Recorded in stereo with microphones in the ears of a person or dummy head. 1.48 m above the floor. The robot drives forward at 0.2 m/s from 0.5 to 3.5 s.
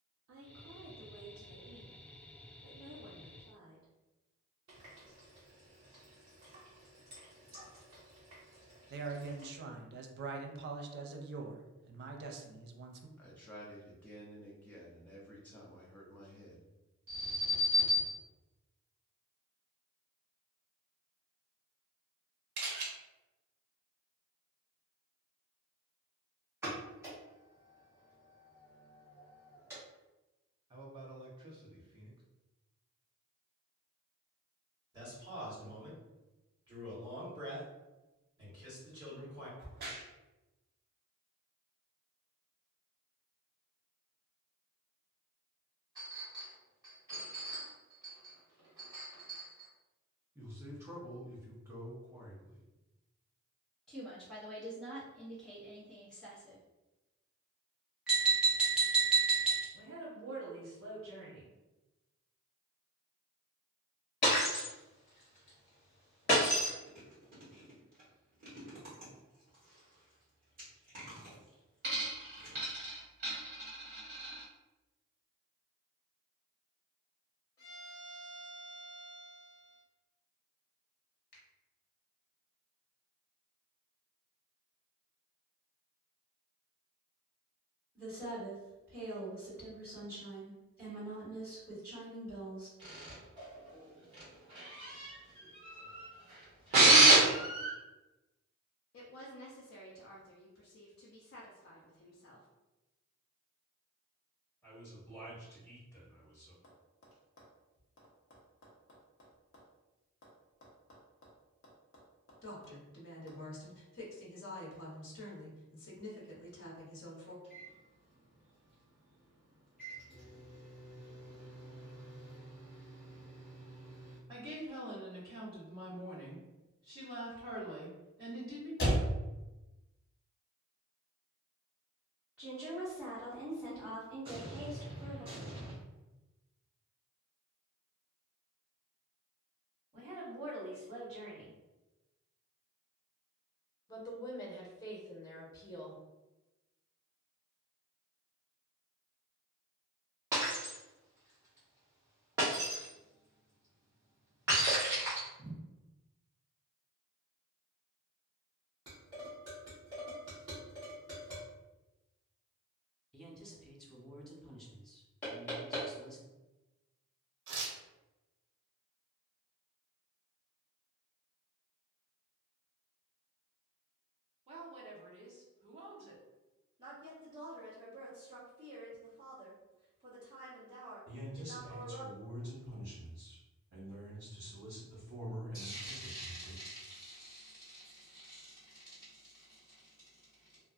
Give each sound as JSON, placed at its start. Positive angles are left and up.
{"t": 0.3, "sound": "a woman speaking", "side_deg": -80, "distance_m": 0.8}
{"t": 4.7, "sound": "a running tap", "side_deg": -20, "distance_m": 0.5}
{"t": 8.9, "sound": "a man speaking", "side_deg": -65, "distance_m": 0.5}
{"t": 13.2, "sound": "a man speaking", "side_deg": 15, "distance_m": 0.6}
{"t": 17.1, "sound": "an alarm", "side_deg": -45, "distance_m": 1.4}
{"t": 22.6, "sound": "a camera shutter", "side_deg": -55, "distance_m": 0.6}
{"t": 26.6, "sound": "a pop", "side_deg": -5, "distance_m": 0.8}
{"t": 30.7, "sound": "a man speaking", "side_deg": -15, "distance_m": 0.6}
{"t": 34.9, "sound": "a man speaking", "side_deg": -15, "distance_m": 1.7}
{"t": 39.6, "sound": "a crack", "side_deg": -40, "distance_m": 0.5}
{"t": 46.0, "sound": "a clink", "side_deg": -10, "distance_m": 1.9}
{"t": 50.4, "sound": "a man speaking", "side_deg": -5, "distance_m": 0.7}
{"t": 53.9, "sound": "a woman speaking", "side_deg": 10, "distance_m": 0.9}
{"t": 58.1, "sound": "tapping", "side_deg": 5, "distance_m": 0.8}
{"t": 59.7, "sound": "a woman speaking", "side_deg": -70, "distance_m": 0.7}
{"t": 64.2, "sound": "breaking glass", "side_deg": 40, "distance_m": 2.0}
{"t": 66.9, "sound": "chewing", "side_deg": -35, "distance_m": 1.2}
{"t": 71.8, "sound": "a dropped coin", "side_deg": -35, "distance_m": 0.9}
{"t": 77.6, "sound": "a violin", "side_deg": 35, "distance_m": 0.5}
{"t": 81.3, "sound": "a finger snap", "side_deg": 60, "distance_m": 1.0}
{"t": 88.0, "sound": "a woman speaking", "side_deg": -5, "distance_m": 1.5}
{"t": 92.8, "sound": "a squeak", "side_deg": -20, "distance_m": 1.9}
{"t": 96.7, "sound": "a drill", "side_deg": -30, "distance_m": 0.7}
{"t": 98.9, "sound": "a woman speaking", "side_deg": 75, "distance_m": 0.5}
{"t": 104.6, "sound": "a man speaking", "side_deg": 10, "distance_m": 1.4}
{"t": 106.6, "sound": "tapping", "side_deg": 60, "distance_m": 0.6}
{"t": 112.4, "sound": "a woman speaking", "side_deg": 65, "distance_m": 0.9}
{"t": 117.4, "sound": "a microwave", "side_deg": 5, "distance_m": 1.1}
{"t": 124.3, "sound": "a woman speaking", "side_deg": -15, "distance_m": 1.3}
{"t": 128.8, "sound": "a door slam", "side_deg": 75, "distance_m": 0.9}
{"t": 132.4, "sound": "a woman speaking", "side_deg": 0, "distance_m": 1.1}
{"t": 134.2, "sound": "an explosion", "side_deg": -20, "distance_m": 0.7}
{"t": 139.9, "sound": "a woman speaking", "side_deg": -25, "distance_m": 1.5}
{"t": 143.9, "sound": "a woman speaking", "side_deg": 25, "distance_m": 0.7}
{"t": 150.3, "sound": "breaking glass", "side_deg": -5, "distance_m": 0.6}
{"t": 155.4, "sound": "a thud", "side_deg": -20, "distance_m": 0.8}
{"t": 158.9, "sound": "dishes clattering", "side_deg": -15, "distance_m": 0.9}
{"t": 163.1, "sound": "a man speaking", "side_deg": 5, "distance_m": 0.7}
{"t": 165.2, "sound": "knocking", "side_deg": 20, "distance_m": 0.8}
{"t": 167.5, "sound": "tearing paper", "side_deg": -75, "distance_m": 0.7}
{"t": 174.5, "sound": "a woman speaking", "side_deg": -25, "distance_m": 0.6}
{"t": 176.8, "sound": "a woman speaking", "side_deg": -15, "distance_m": 1.2}
{"t": 181.1, "sound": "a man speaking", "side_deg": -65, "distance_m": 1.2}
{"t": 185.5, "sound": "frying", "side_deg": 30, "distance_m": 1.5}